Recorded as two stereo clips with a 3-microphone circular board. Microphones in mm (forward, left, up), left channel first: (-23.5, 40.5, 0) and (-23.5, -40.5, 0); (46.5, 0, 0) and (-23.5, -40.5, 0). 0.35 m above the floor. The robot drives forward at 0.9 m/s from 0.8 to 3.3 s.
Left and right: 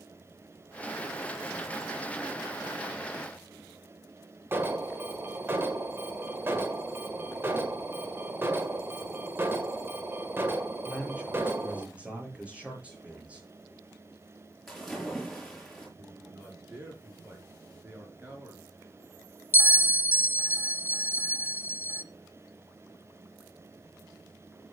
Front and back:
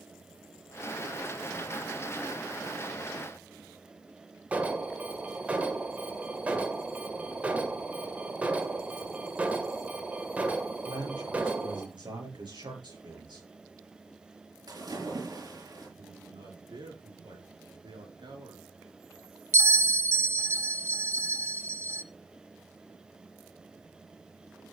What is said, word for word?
Lamb chops are as exotic as shark's fins. Not deer, like they are cowards.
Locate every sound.
4.5 s an alarm: 100° right, 2 m
10.8 s a man speaking: 165° right, 8.5 m
14.7 s a splash: straight behind, 8 m
16.0 s a man speaking: 150° right, 7 m
19.5 s a bell: 155° left, 0.7 m